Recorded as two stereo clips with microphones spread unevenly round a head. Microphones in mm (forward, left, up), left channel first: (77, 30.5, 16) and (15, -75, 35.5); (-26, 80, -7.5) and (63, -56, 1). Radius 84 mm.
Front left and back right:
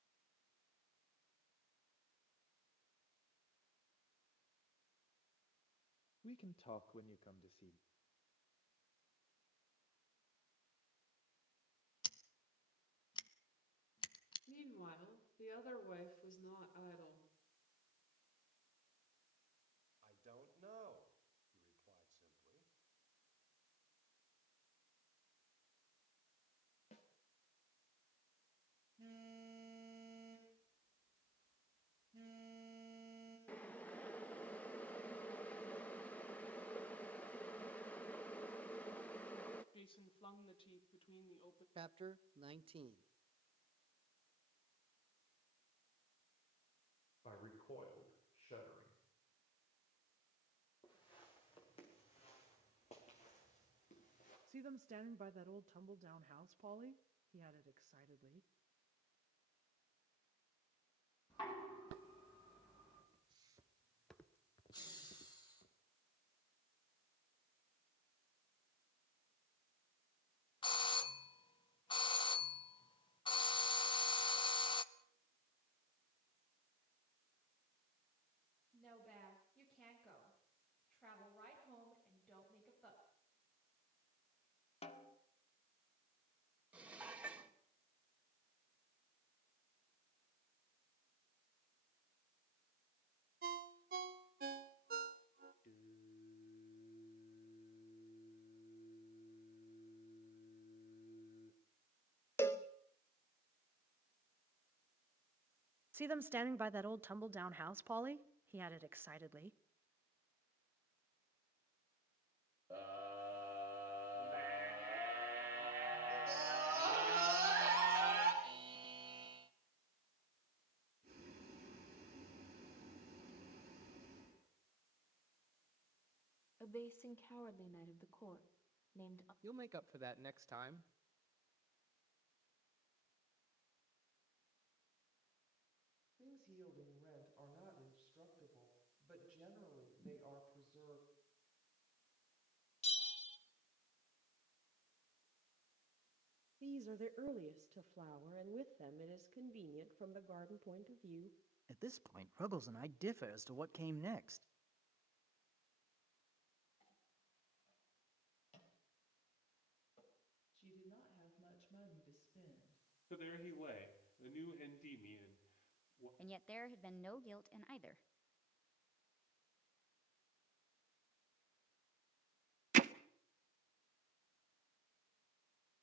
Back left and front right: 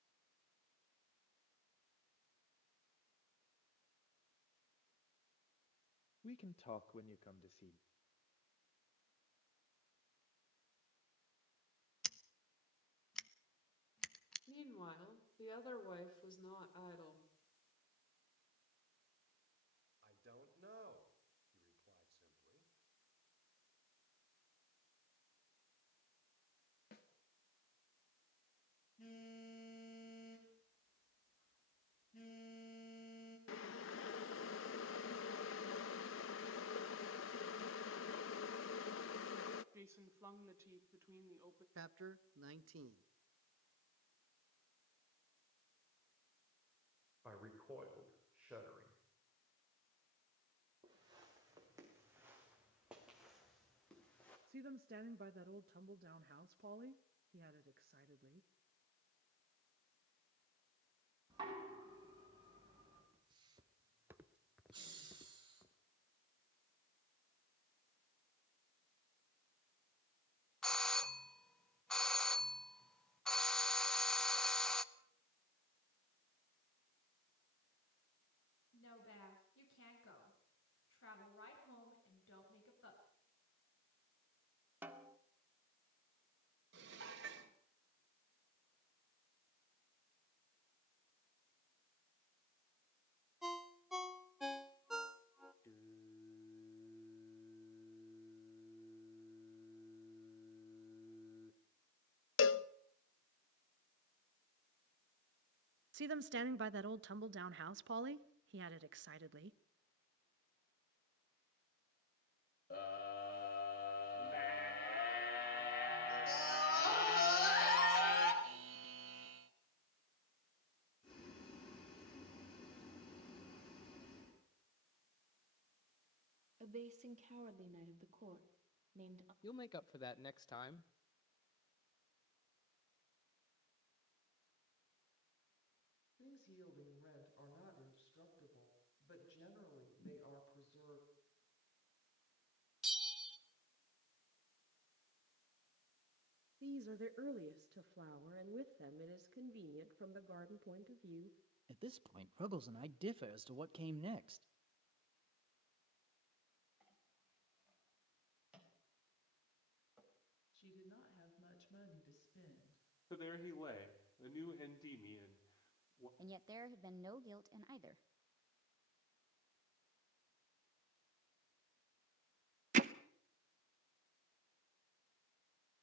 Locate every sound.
6.2 s a man speaking: 80° left, 0.6 m
12.0 s scissors: 40° left, 0.7 m
14.5 s a woman speaking: 60° left, 3.5 m
20.0 s a man speaking: 95° right, 1.8 m
26.9 s a snare drum: 95° left, 2 m
29.0 s a phone buzzing: 170° left, 7 m
33.5 s boiling: 140° left, 0.6 m
39.7 s a woman speaking: 20° left, 2 m
41.8 s a man speaking: 70° right, 0.7 m
47.2 s a man speaking: 25° left, 4.5 m
50.8 s footsteps: 5° left, 5.5 m; by 54.4 s 45° left, 5 m
54.5 s a woman speaking: 95° right, 0.8 m
61.3 s knocking: 10° left, 8.5 m
63.1 s footsteps: 105° right, 1.4 m; by 65.7 s 50° left, 1.7 m
64.7 s laughter: 5° left, 5.5 m
70.6 s a doorbell: 40° left, 0.8 m
78.7 s a woman speaking: 145° left, 4.5 m
84.8 s a snare drum: 20° left, 1.7 m
86.7 s dishes clattering: 40° right, 1.8 m
93.4 s a ringtone: 145° right, 0.9 m
95.6 s singing: 50° left, 1.9 m
102.4 s a cowbell: 135° left, 0.7 m
105.9 s a woman speaking: 45° right, 0.8 m
112.7 s a scream: 165° left, 4.5 m
118.4 s a buzzer: 70° right, 1.1 m
121.0 s boiling: 175° right, 5.5 m
126.6 s a woman speaking: 10° right, 2 m
129.4 s a man speaking: 175° left, 0.5 m
136.2 s a woman speaking: 155° left, 7.5 m
140.0 s a thud: 130° left, 8.5 m
142.8 s a bell: 30° left, 1.3 m
146.6 s a woman speaking: 90° right, 0.9 m
151.7 s a man speaking: 55° right, 0.6 m
156.8 s a clink: 25° left, 4.5 m
160.5 s a woman speaking: 110° left, 5 m
163.1 s a man speaking: 60° left, 3 m
166.2 s a woman speaking: straight ahead, 0.7 m
172.7 s hammering: 105° right, 0.6 m